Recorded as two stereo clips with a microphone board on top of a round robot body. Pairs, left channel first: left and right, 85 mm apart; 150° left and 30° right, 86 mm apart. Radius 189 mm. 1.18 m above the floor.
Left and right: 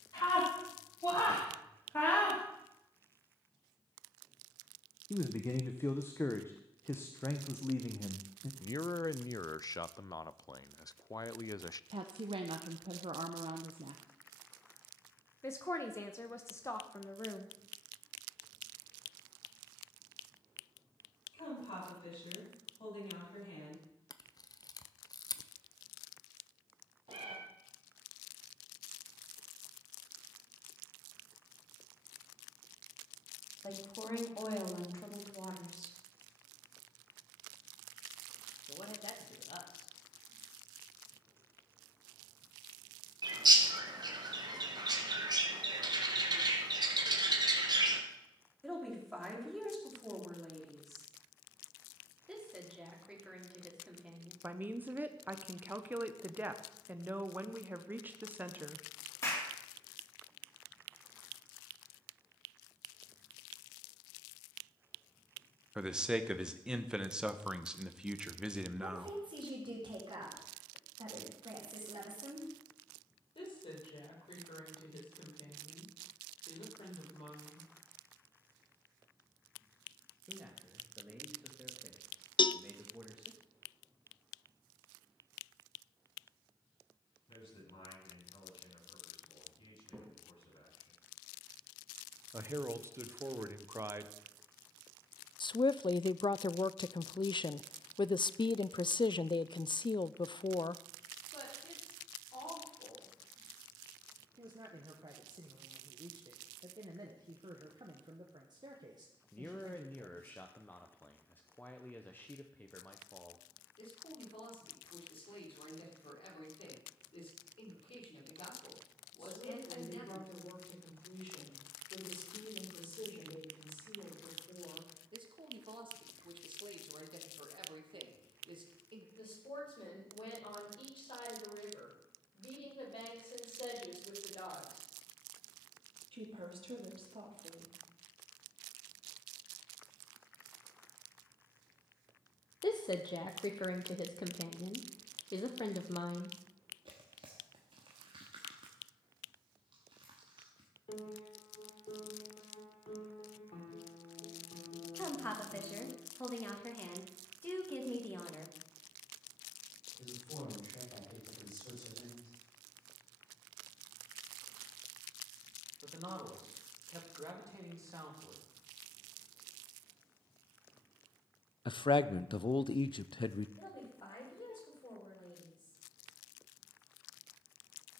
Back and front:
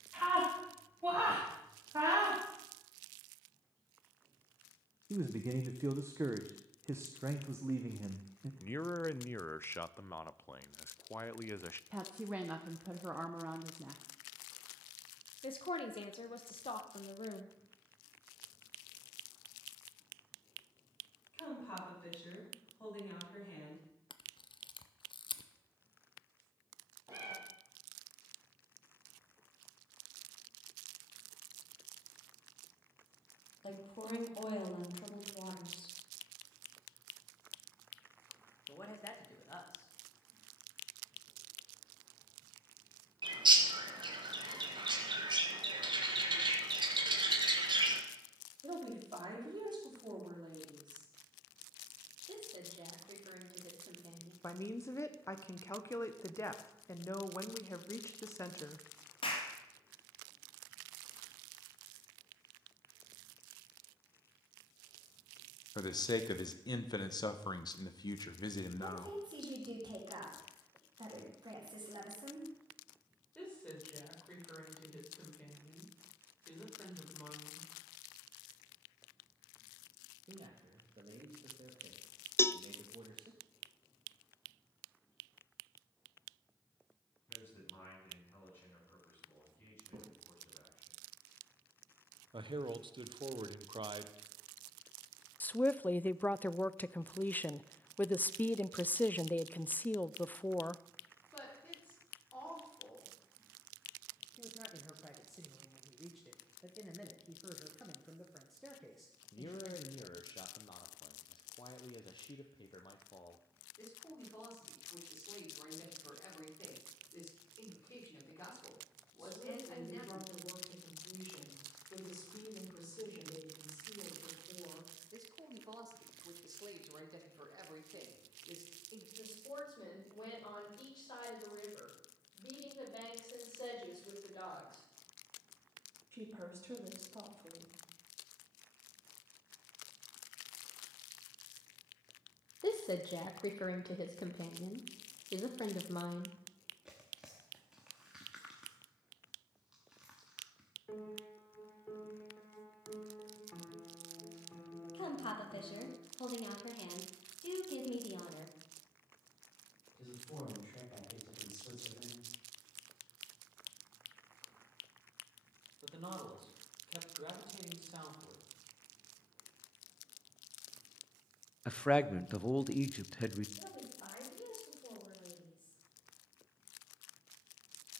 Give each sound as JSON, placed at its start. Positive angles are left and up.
{"t": 0.1, "sound": "a scream", "azimuth_deg": 50, "distance_m": 3.0}
{"t": 5.1, "sound": "a man speaking", "azimuth_deg": 30, "distance_m": 0.6}
{"t": 8.6, "sound": "a man speaking", "azimuth_deg": 100, "distance_m": 0.6}
{"t": 11.9, "sound": "a woman speaking", "azimuth_deg": -105, "distance_m": 0.7}
{"t": 15.4, "sound": "a woman speaking", "azimuth_deg": 150, "distance_m": 0.8}
{"t": 21.3, "sound": "a woman speaking", "azimuth_deg": 85, "distance_m": 9.5}
{"t": 24.1, "sound": "a camera shutter", "azimuth_deg": 135, "distance_m": 0.7}
{"t": 27.1, "sound": "a cat meowing", "azimuth_deg": -90, "distance_m": 2.5}
{"t": 33.6, "sound": "a woman speaking", "azimuth_deg": 145, "distance_m": 3.0}
{"t": 38.7, "sound": "a man speaking", "azimuth_deg": 90, "distance_m": 2.5}
{"t": 43.2, "sound": "a bird", "azimuth_deg": -55, "distance_m": 1.8}
{"t": 48.6, "sound": "a woman speaking", "azimuth_deg": 5, "distance_m": 3.5}
{"t": 52.3, "sound": "a woman speaking", "azimuth_deg": -5, "distance_m": 3.0}
{"t": 54.4, "sound": "a woman speaking", "azimuth_deg": -155, "distance_m": 1.0}
{"t": 59.2, "sound": "a clap", "azimuth_deg": 150, "distance_m": 3.0}
{"t": 65.8, "sound": "a man speaking", "azimuth_deg": -170, "distance_m": 0.8}
{"t": 68.8, "sound": "a woman speaking", "azimuth_deg": -60, "distance_m": 3.0}
{"t": 73.3, "sound": "a woman speaking", "azimuth_deg": 75, "distance_m": 5.5}
{"t": 80.3, "sound": "a man speaking", "azimuth_deg": -10, "distance_m": 1.5}
{"t": 82.4, "sound": "a cowbell", "azimuth_deg": 95, "distance_m": 0.5}
{"t": 87.3, "sound": "a man speaking", "azimuth_deg": 85, "distance_m": 10.0}
{"t": 89.9, "sound": "a crack", "azimuth_deg": 0, "distance_m": 2.5}
{"t": 92.3, "sound": "a man speaking", "azimuth_deg": -30, "distance_m": 1.1}
{"t": 95.4, "sound": "a woman speaking", "azimuth_deg": 80, "distance_m": 0.6}
{"t": 101.3, "sound": "a woman speaking", "azimuth_deg": 80, "distance_m": 5.5}
{"t": 104.4, "sound": "a man speaking", "azimuth_deg": -125, "distance_m": 1.4}
{"t": 109.3, "sound": "a man speaking", "azimuth_deg": 160, "distance_m": 1.0}
{"t": 113.8, "sound": "a man speaking", "azimuth_deg": 90, "distance_m": 4.0}
{"t": 119.2, "sound": "a woman speaking", "azimuth_deg": 105, "distance_m": 4.5}
{"t": 125.1, "sound": "a man speaking", "azimuth_deg": -70, "distance_m": 2.5}
{"t": 129.2, "sound": "a woman speaking", "azimuth_deg": 110, "distance_m": 5.0}
{"t": 136.1, "sound": "a woman speaking", "azimuth_deg": -90, "distance_m": 2.5}
{"t": 142.6, "sound": "a woman speaking", "azimuth_deg": 120, "distance_m": 1.1}
{"t": 146.8, "sound": "tearing paper", "azimuth_deg": -110, "distance_m": 0.8}
{"t": 150.9, "sound": "a piano", "azimuth_deg": 75, "distance_m": 1.7}
{"t": 154.9, "sound": "a woman speaking", "azimuth_deg": 160, "distance_m": 2.0}
{"t": 159.9, "sound": "a woman speaking", "azimuth_deg": 110, "distance_m": 8.0}
{"t": 165.8, "sound": "a man speaking", "azimuth_deg": -35, "distance_m": 3.0}
{"t": 171.7, "sound": "a man speaking", "azimuth_deg": 75, "distance_m": 0.5}
{"t": 173.6, "sound": "a woman speaking", "azimuth_deg": 120, "distance_m": 4.5}